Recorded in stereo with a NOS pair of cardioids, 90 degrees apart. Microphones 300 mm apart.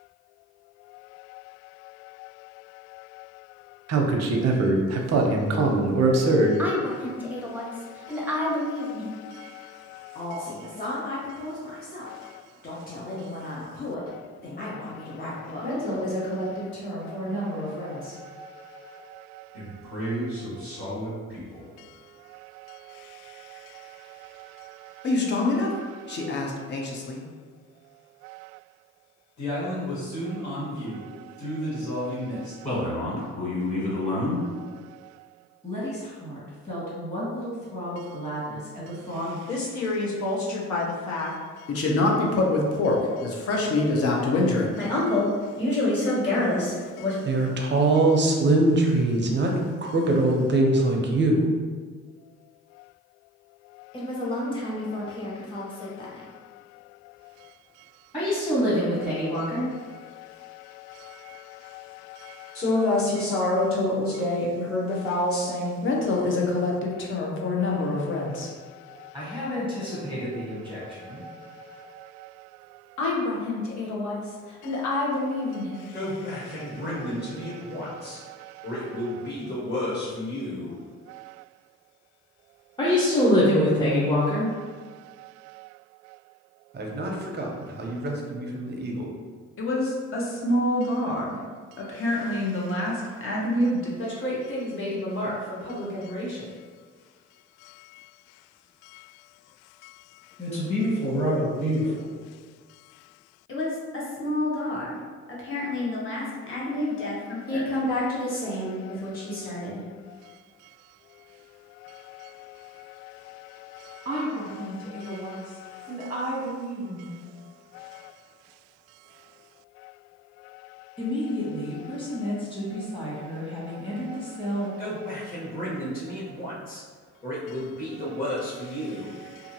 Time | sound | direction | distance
3.9 | a man speaking | 60° right | 0.6 m
6.6 | a woman speaking | 5° right | 0.7 m
10.2 | a woman speaking | 30° left | 0.6 m
15.6 | a woman speaking | 65° left | 1.6 m
19.5 | a man speaking | 45° left | 1.6 m
25.0 | a man speaking | 40° left | 0.6 m
29.4 | a man speaking | 70° left | 1.7 m
32.6 | a man speaking | 20° left | 1.6 m
35.6 | a woman speaking | 20° left | 1.7 m
39.5 | a woman speaking | 65° left | 0.9 m
41.7 | a man speaking | 55° left | 0.7 m
44.8 | a woman speaking | 35° left | 1.6 m
47.2 | a woman speaking | 40° right | 0.6 m
53.9 | a woman speaking | 15° left | 1.0 m
58.1 | a woman speaking | 15° left | 1.3 m
62.5 | a woman speaking | 45° left | 1.4 m
65.8 | a woman speaking | 40° left | 0.7 m
69.1 | a man speaking | 5° left | 0.9 m
73.0 | a woman speaking | 70° left | 1.0 m
75.9 | a man speaking | 35° left | 1.5 m
82.8 | a woman speaking | 15° left | 0.7 m
86.7 | a man speaking | 35° right | 0.6 m
89.6 | a woman speaking | 45° left | 0.9 m
94.0 | a woman speaking | 40° left | 1.4 m
100.4 | a man speaking | 20° left | 1.7 m
103.5 | a woman speaking | 40° left | 1.0 m
107.5 | a woman speaking | 30° left | 1.4 m
114.0 | a woman speaking | 20° right | 0.7 m
121.0 | a woman speaking | 15° left | 1.2 m
124.8 | a man speaking | 30° left | 1.2 m